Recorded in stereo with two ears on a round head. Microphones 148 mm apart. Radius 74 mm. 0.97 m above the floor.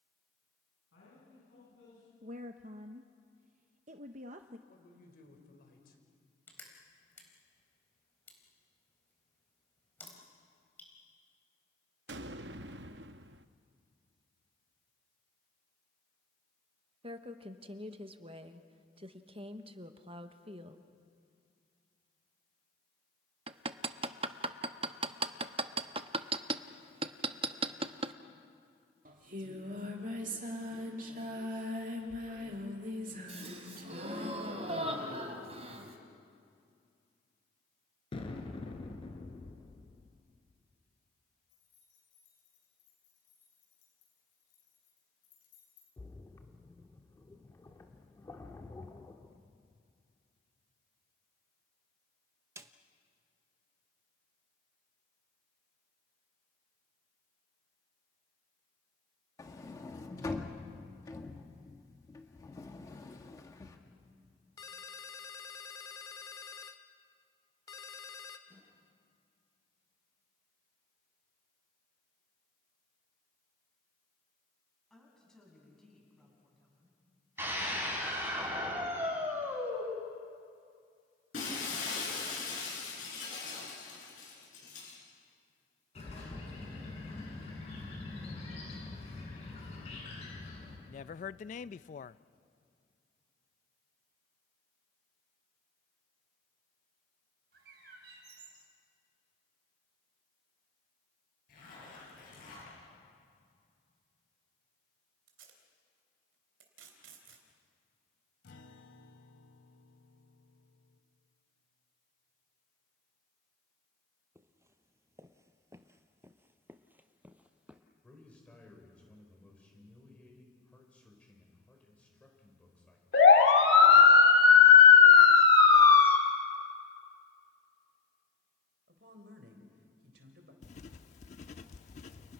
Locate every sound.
0.9 s a man speaking: 85° left, 10 m
2.2 s a woman speaking: 45° right (ahead or behind), 0.9 m
4.7 s a man speaking: 65° left (ahead or behind), 4.5 m
6.5 s crushing: 10° left (ahead or behind), 3.5 m
12.1 s an explosion: 70° right (ahead or behind), 0.7 m
17.0 s a woman speaking: 35° right (ahead or behind), 1.2 m
23.5 s hammering: 35° right (ahead or behind), 0.7 m
29.1 s singing: 55° right (ahead or behind), 2.5 m
33.3 s a gasp: 40° right (ahead or behind), 2.5 m
38.1 s an explosion: 35° left (ahead or behind), 3 m
41.5 s keys jangling: 85° left, 9.5 m
46.0 s a splash: 15° left (ahead or behind), 1.7 m
52.6 s a snare drum: 15° right (ahead or behind), 0.9 m
59.4 s a sliding door: 20° left (ahead or behind), 1.8 m
64.6 s a ringtone: 20° left (ahead or behind), 1.3 m
68.5 s a microwave: 15° right (ahead or behind), 9 m
74.9 s a woman speaking: 5° left (ahead or behind), 8 m
77.4 s a scream: 15° right (ahead or behind), 10 m
81.3 s breaking glass: 50° left (ahead or behind), 9 m
86.0 s a bird: 35° left (ahead or behind), 7.5 m
90.9 s a man speaking: 45° left (ahead or behind), 0.5 m
97.5 s a bird: 70° right (ahead or behind), 5 m
101.5 s a zipper: 50° left (ahead or behind), 9 m
105.3 s tape being pulled: 85° right, 3.5 m
108.4 s a guitar: 80° left, 2.5 m
114.3 s footsteps: 15° right (ahead or behind), 1.4 m; by 117.8 s 10° right (ahead or behind), 1.5 m
118.0 s a man speaking: 10° left (ahead or behind), 5 m
123.1 s a siren: 75° left (ahead or behind), 3 m; by 126.2 s 10° left (ahead or behind), 2.0 m
128.9 s a woman speaking: 70° right (ahead or behind), 4 m
130.6 s writing: 40° left (ahead or behind), 0.9 m